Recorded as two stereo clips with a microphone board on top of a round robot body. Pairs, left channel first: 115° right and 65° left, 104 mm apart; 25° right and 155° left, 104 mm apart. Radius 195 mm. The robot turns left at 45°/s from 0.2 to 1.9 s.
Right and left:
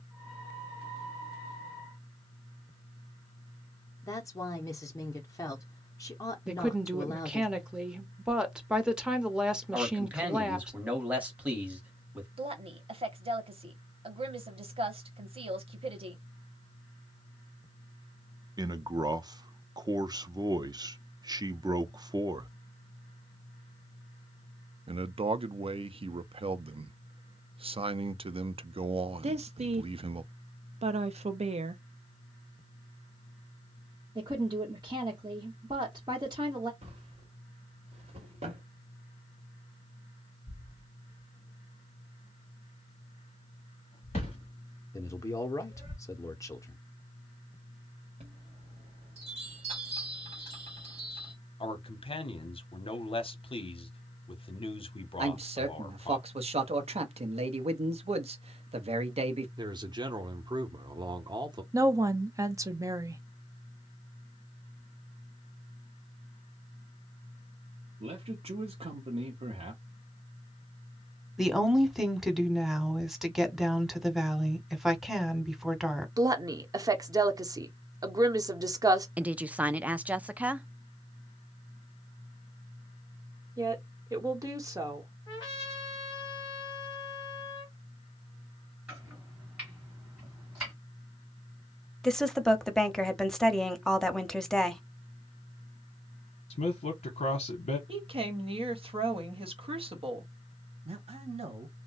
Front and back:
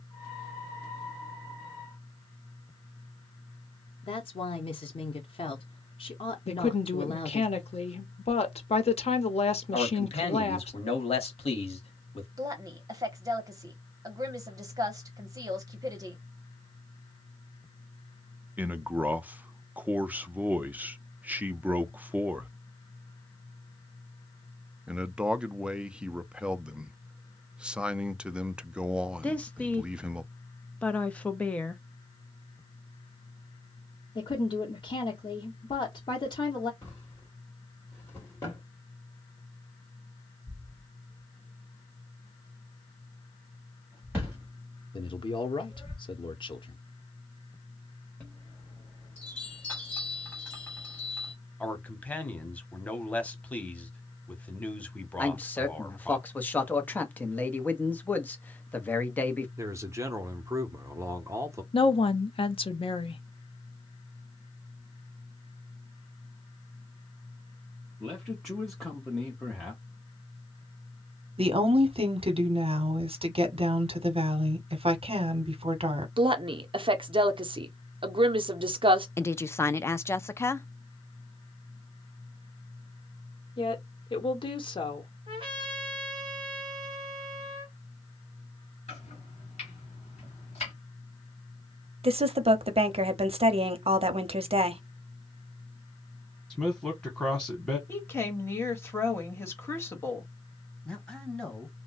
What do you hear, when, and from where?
4.0 s a woman speaking: 55° right, 0.6 m
6.5 s a woman speaking: 15° right, 0.9 m
9.7 s a man speaking: 10° right, 1.2 m
12.4 s a woman speaking: 100° left, 0.9 m
18.6 s a man speaking: 90° left, 0.7 m
24.9 s a man speaking: 80° left, 0.5 m
29.2 s a woman speaking: 55° left, 0.5 m
34.1 s a woman speaking: 15° left, 1.0 m
36.8 s a drawer: 45° left, 1.3 m
40.5 s a thud: 130° right, 0.7 m
44.9 s a man speaking: 55° right, 0.7 m
48.2 s a chime: 55° left, 0.6 m
51.6 s a man speaking: 95° right, 0.9 m
55.2 s a man speaking: 50° left, 0.8 m
59.6 s a man speaking: 100° left, 0.9 m
61.7 s a woman speaking: 10° left, 0.7 m
68.0 s a man speaking: 65° left, 0.9 m
71.4 s a woman speaking: 155° left, 1.0 m
76.2 s a woman speaking: 120° left, 0.7 m
79.2 s a woman speaking: 5° left, 0.6 m
83.6 s a woman speaking: 10° left, 1.2 m
85.3 s a trumpet: 165° right, 0.6 m
88.9 s chopping: 10° right, 1.6 m
92.0 s a woman speaking: 160° left, 0.7 m
96.5 s a man speaking: 105° right, 0.7 m
97.9 s a woman speaking: 45° left, 1.3 m
100.8 s a man speaking: 60° left, 1.6 m